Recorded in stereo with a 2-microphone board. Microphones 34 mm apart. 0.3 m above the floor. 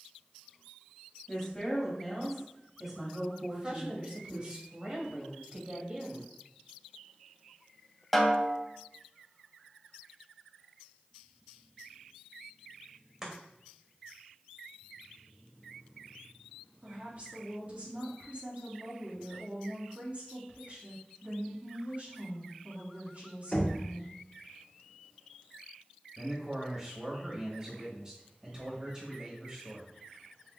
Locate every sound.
1.3 s a woman speaking: 20° left (ahead or behind), 1.5 m; by 4.5 s 50° right (ahead or behind), 1.7 m
3.5 s a woman speaking: 35° right (ahead or behind), 1.4 m
8.1 s a snare drum: centre (ahead or behind), 0.6 m
13.2 s chopping: 20° right (ahead or behind), 1.1 m
16.8 s a woman speaking: 50° right (ahead or behind), 2 m
23.5 s knocking: 35° left (ahead or behind), 1.5 m
26.2 s a man speaking: 25° right (ahead or behind), 1.1 m